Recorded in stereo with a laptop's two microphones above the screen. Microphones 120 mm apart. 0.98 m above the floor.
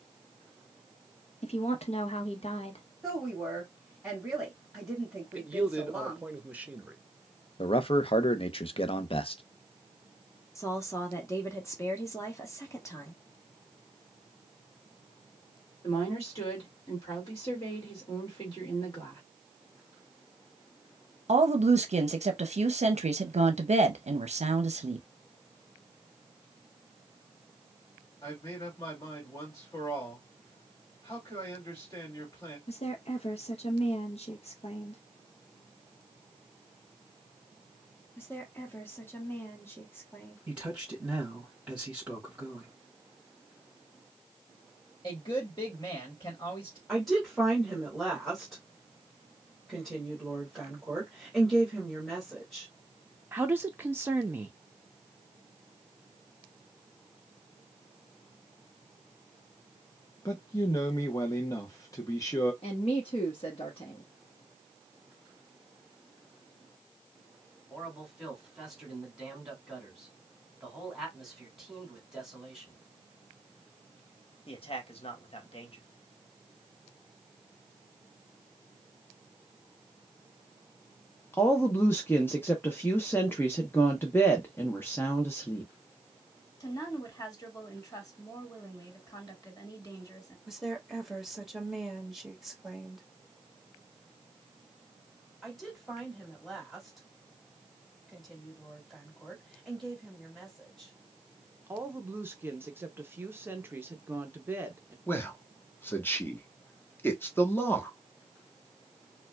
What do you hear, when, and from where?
1.4 s a woman speaking: 65° left (ahead or behind), 0.8 m
3.0 s a woman speaking: 5° right (ahead or behind), 1.8 m
5.3 s a man speaking: 10° right (ahead or behind), 0.9 m
7.6 s a man speaking: 55° left (ahead or behind), 0.5 m
10.6 s a woman speaking: 25° left (ahead or behind), 1.0 m
15.8 s a woman speaking: 30° left (ahead or behind), 1.6 m
21.3 s a woman speaking: 75° right (ahead or behind), 0.6 m
28.2 s a man speaking: 30° left (ahead or behind), 2 m
32.7 s a woman speaking: 65° left (ahead or behind), 0.6 m
38.2 s a woman speaking: 20° left (ahead or behind), 0.9 m
40.5 s a man speaking: 10° right (ahead or behind), 1.4 m
45.0 s a woman speaking: 40° left (ahead or behind), 1.5 m
46.9 s a woman speaking: centre (ahead or behind), 1.5 m
53.3 s a man speaking: 20° right (ahead or behind), 0.5 m
60.2 s a man speaking: 30° left (ahead or behind), 0.6 m
62.6 s a woman speaking: 50° left (ahead or behind), 0.9 m
67.7 s a man speaking: 5° right (ahead or behind), 2 m
74.5 s a man speaking: 55° left (ahead or behind), 1.3 m
81.3 s a woman speaking: 20° left (ahead or behind), 0.5 m
86.6 s a woman speaking: 30° left (ahead or behind), 2 m
90.5 s a woman speaking: centre (ahead or behind), 1.5 m
95.4 s a woman speaking: centre (ahead or behind), 2 m
101.7 s a woman speaking: 20° right (ahead or behind), 0.6 m
105.1 s a man speaking: 20° left (ahead or behind), 1.0 m